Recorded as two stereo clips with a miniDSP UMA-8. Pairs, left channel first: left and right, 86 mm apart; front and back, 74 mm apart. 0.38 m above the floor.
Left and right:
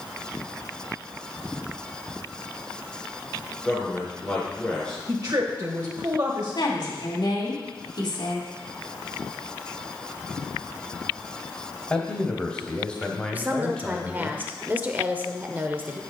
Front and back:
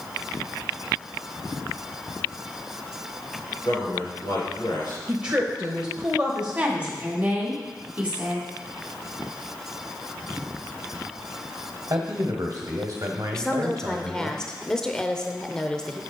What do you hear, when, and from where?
3.6 s a man speaking: 10° left, 4.5 m
5.1 s a woman speaking: 105° right, 1.3 m
6.5 s a woman speaking: 110° left, 2 m
11.9 s a man speaking: 160° left, 1.7 m
13.3 s a woman speaking: 65° right, 0.8 m